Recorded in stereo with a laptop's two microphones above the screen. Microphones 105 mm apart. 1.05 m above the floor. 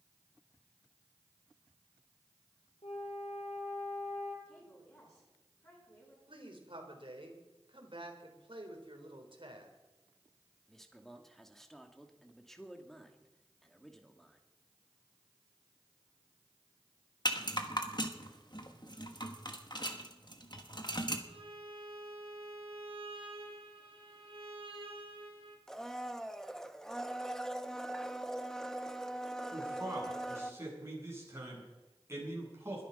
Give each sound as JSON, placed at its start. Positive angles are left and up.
{"t": 2.8, "sound": "a flute", "side_deg": 80, "distance_m": 4.0}
{"t": 4.5, "sound": "a woman speaking", "side_deg": 30, "distance_m": 10.0}
{"t": 6.3, "sound": "a man speaking", "side_deg": -55, "distance_m": 4.0}
{"t": 10.7, "sound": "a man speaking", "side_deg": 5, "distance_m": 2.5}
{"t": 17.2, "sound": "a rattle", "side_deg": 45, "distance_m": 1.4}
{"t": 21.3, "sound": "a violin", "side_deg": -55, "distance_m": 6.0}
{"t": 25.7, "sound": "a blender", "side_deg": 5, "distance_m": 1.4}
{"t": 29.5, "sound": "a man speaking", "side_deg": -25, "distance_m": 8.5}